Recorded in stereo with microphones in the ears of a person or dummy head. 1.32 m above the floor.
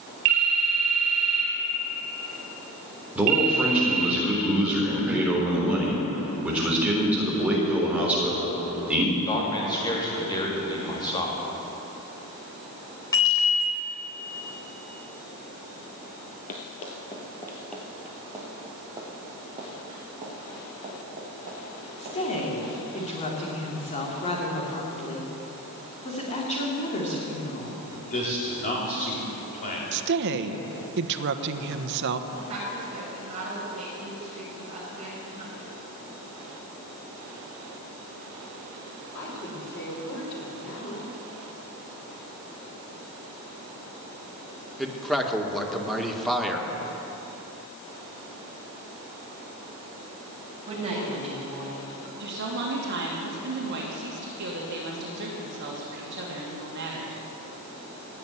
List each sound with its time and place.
0.2 s a phone ringing: 75° right (ahead or behind), 2.5 m
3.1 s a man speaking: 10° right (ahead or behind), 3.5 m
9.2 s a man speaking: 20° left (ahead or behind), 3 m
13.1 s a bicycle bell: 15° left (ahead or behind), 4 m
16.5 s running footsteps: 35° left (ahead or behind), 2 m; by 23.0 s 45° right (ahead or behind), 7 m
22.0 s a woman speaking: 30° left (ahead or behind), 3 m
27.9 s a man speaking: 40° left (ahead or behind), 4 m
29.9 s a woman speaking: 55° right (ahead or behind), 1.1 m
32.3 s a woman speaking: 40° right (ahead or behind), 6.5 m
39.1 s a woman speaking: 70° left (ahead or behind), 5 m
44.8 s a man speaking: centre (ahead or behind), 1.7 m
50.7 s a woman speaking: 35° right (ahead or behind), 7 m
52.2 s a woman speaking: 65° right (ahead or behind), 3 m